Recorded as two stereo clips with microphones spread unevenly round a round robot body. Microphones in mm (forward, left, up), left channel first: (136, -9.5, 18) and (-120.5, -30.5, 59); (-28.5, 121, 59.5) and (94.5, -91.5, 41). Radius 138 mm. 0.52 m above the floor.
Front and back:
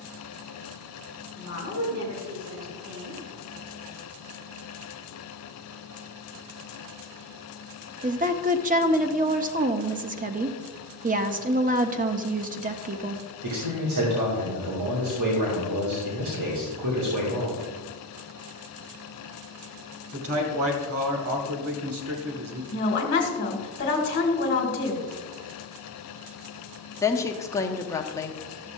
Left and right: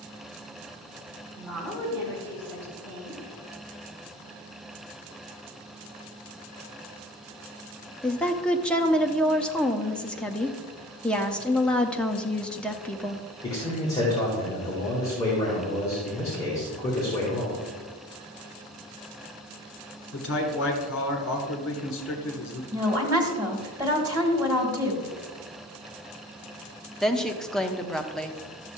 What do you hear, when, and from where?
1.4 s a woman speaking: 145° right, 4 m
8.0 s a woman speaking: 150° right, 0.6 m
13.4 s a man speaking: 165° right, 1.8 m
20.1 s a man speaking: 150° left, 1.7 m
22.7 s a woman speaking: 15° left, 1.6 m
27.0 s a woman speaking: 25° left, 0.8 m